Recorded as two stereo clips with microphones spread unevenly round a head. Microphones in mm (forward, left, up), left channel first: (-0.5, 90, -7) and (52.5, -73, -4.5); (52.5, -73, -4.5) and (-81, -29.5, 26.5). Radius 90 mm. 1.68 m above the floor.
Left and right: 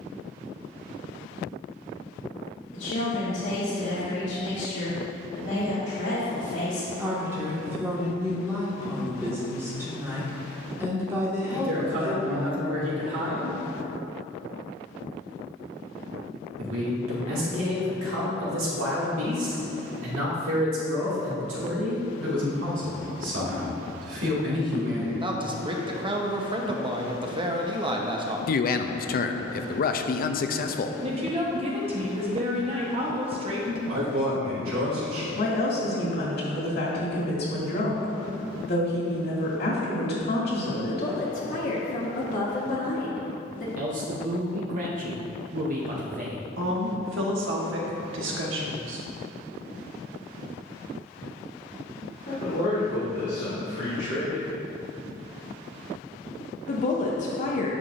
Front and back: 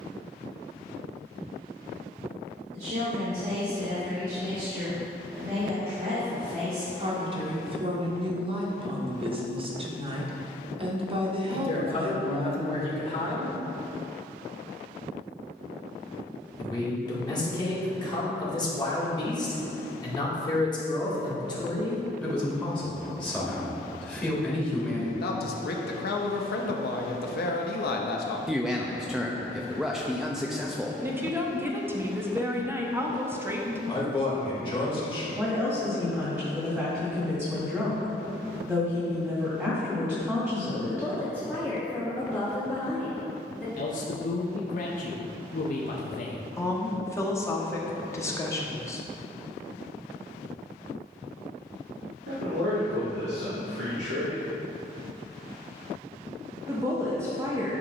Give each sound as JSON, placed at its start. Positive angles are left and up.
{"t": 2.7, "sound": "a woman speaking", "azimuth_deg": 130, "distance_m": 2.0}
{"t": 7.0, "sound": "a woman speaking", "azimuth_deg": -150, "distance_m": 1.6}
{"t": 11.5, "sound": "a man speaking", "azimuth_deg": -65, "distance_m": 2.5}
{"t": 16.6, "sound": "a man speaking", "azimuth_deg": -80, "distance_m": 2.0}
{"t": 22.2, "sound": "a man speaking", "azimuth_deg": -100, "distance_m": 2.5}
{"t": 25.2, "sound": "a man speaking", "azimuth_deg": -15, "distance_m": 0.9}
{"t": 28.5, "sound": "a man speaking", "azimuth_deg": 80, "distance_m": 0.5}
{"t": 31.0, "sound": "a woman speaking", "azimuth_deg": -130, "distance_m": 1.0}
{"t": 33.9, "sound": "a man speaking", "azimuth_deg": -75, "distance_m": 2.0}
{"t": 35.4, "sound": "a woman speaking", "azimuth_deg": 80, "distance_m": 2.0}
{"t": 40.9, "sound": "a woman speaking", "azimuth_deg": 65, "distance_m": 1.0}
{"t": 43.8, "sound": "a man speaking", "azimuth_deg": -45, "distance_m": 0.7}
{"t": 46.6, "sound": "a woman speaking", "azimuth_deg": -90, "distance_m": 1.3}
{"t": 52.3, "sound": "a man speaking", "azimuth_deg": 155, "distance_m": 1.6}
{"t": 56.7, "sound": "a woman speaking", "azimuth_deg": 115, "distance_m": 0.7}